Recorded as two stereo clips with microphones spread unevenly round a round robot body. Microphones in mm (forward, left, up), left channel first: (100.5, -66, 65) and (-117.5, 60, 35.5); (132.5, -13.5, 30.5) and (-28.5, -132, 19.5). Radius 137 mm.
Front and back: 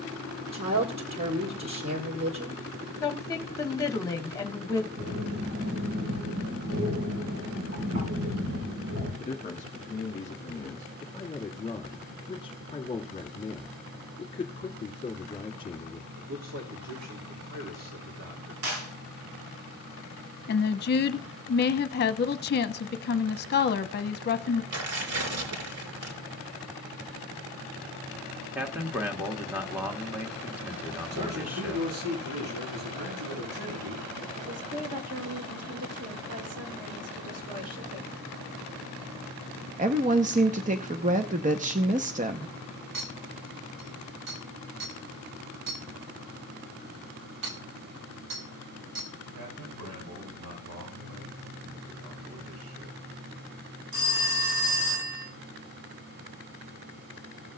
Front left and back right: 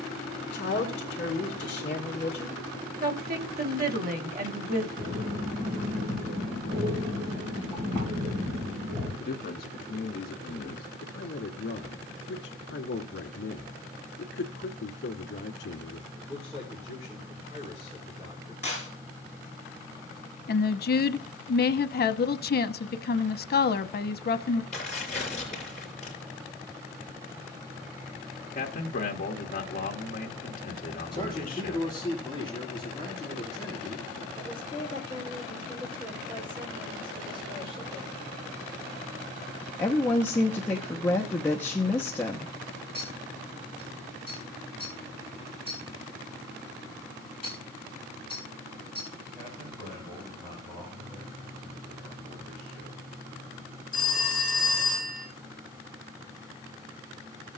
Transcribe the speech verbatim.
Child determined to share religion? Not fit belittling and with the difference between these opinions, if I let it run, which I won't write more, it could quickly fill the drive chamber with looks like Egyptian papyrus, said the doctor. And though Jude may have had little chance of becoming a scholar by these rough and... Captain Bramble did not long remain contented on board his ship. Sergeant Theodore C. Glazier is a graduate of Trinity. It's clear that Johnny intended to employ some means to destroy shipping. Everyone seemed to take for granted that she missed him. Captain Bramble did not long remain contented on board his ship.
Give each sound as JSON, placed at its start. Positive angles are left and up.
{"t": 0.5, "sound": "a woman speaking", "azimuth_deg": 100, "distance_m": 2.0}
{"t": 3.0, "sound": "a woman speaking", "azimuth_deg": -110, "distance_m": 1.5}
{"t": 5.0, "sound": "breathing", "azimuth_deg": 160, "distance_m": 7.0}
{"t": 9.2, "sound": "a man speaking", "azimuth_deg": 25, "distance_m": 1.4}
{"t": 11.0, "sound": "a man speaking", "azimuth_deg": 40, "distance_m": 1.8}
{"t": 16.2, "sound": "a man speaking", "azimuth_deg": 140, "distance_m": 3.0}
{"t": 18.6, "sound": "a clap", "azimuth_deg": 135, "distance_m": 7.5}
{"t": 20.5, "sound": "a woman speaking", "azimuth_deg": 15, "distance_m": 0.9}
{"t": 24.7, "sound": "tearing paper", "azimuth_deg": 120, "distance_m": 3.0}
{"t": 28.6, "sound": "a man speaking", "azimuth_deg": 75, "distance_m": 1.5}
{"t": 31.1, "sound": "a man speaking", "azimuth_deg": 150, "distance_m": 5.0}
{"t": 34.4, "sound": "a woman speaking", "azimuth_deg": 150, "distance_m": 2.5}
{"t": 39.8, "sound": "a woman speaking", "azimuth_deg": 115, "distance_m": 0.8}
{"t": 42.9, "sound": "a clink", "azimuth_deg": 145, "distance_m": 4.0}
{"t": 49.4, "sound": "a man speaking", "azimuth_deg": 140, "distance_m": 6.5}
{"t": 53.9, "sound": "a phone ringing", "azimuth_deg": 145, "distance_m": 8.5}